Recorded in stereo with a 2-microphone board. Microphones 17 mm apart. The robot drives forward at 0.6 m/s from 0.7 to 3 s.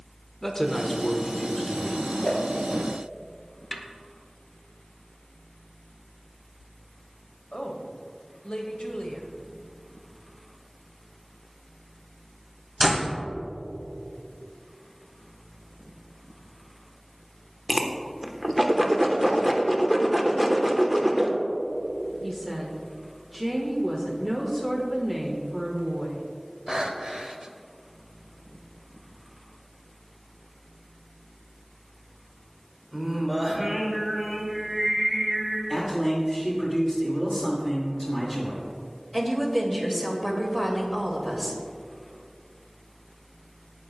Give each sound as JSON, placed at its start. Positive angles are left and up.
{"t": 0.4, "sound": "a woman speaking", "side_deg": 15, "distance_m": 1.0}
{"t": 2.2, "sound": "a whoosh", "side_deg": 30, "distance_m": 3.0}
{"t": 3.7, "sound": "a snare drum", "side_deg": -10, "distance_m": 0.9}
{"t": 7.5, "sound": "a woman speaking", "side_deg": 55, "distance_m": 1.7}
{"t": 12.8, "sound": "a door slam", "side_deg": -10, "distance_m": 2.0}
{"t": 17.7, "sound": "a whoosh", "side_deg": -5, "distance_m": 1.0}
{"t": 22.2, "sound": "a woman speaking", "side_deg": 0, "distance_m": 1.1}
{"t": 26.7, "sound": "breathing", "side_deg": -50, "distance_m": 0.8}
{"t": 32.9, "sound": "singing", "side_deg": -15, "distance_m": 1.7}
{"t": 35.7, "sound": "a man speaking", "side_deg": 20, "distance_m": 1.5}
{"t": 39.1, "sound": "a woman speaking", "side_deg": 0, "distance_m": 1.8}